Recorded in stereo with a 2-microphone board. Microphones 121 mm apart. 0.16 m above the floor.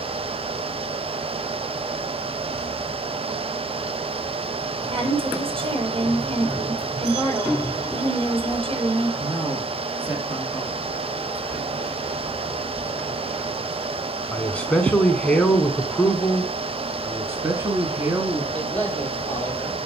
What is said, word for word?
Adam took his chair again mechanically, and Bartle, he knew there was no chair remaining. No, said Uncle. I especially hail with approval. I especially hail with... It led to Oliver.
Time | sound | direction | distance
4.9 | a woman speaking | 45° right (ahead or behind) | 3.5 m
9.2 | a man speaking | 20° right (ahead or behind) | 3.5 m
14.3 | a man speaking | 10° left (ahead or behind) | 1.1 m
17.0 | a man speaking | 20° right (ahead or behind) | 1.3 m
18.5 | a man speaking | 10° left (ahead or behind) | 4 m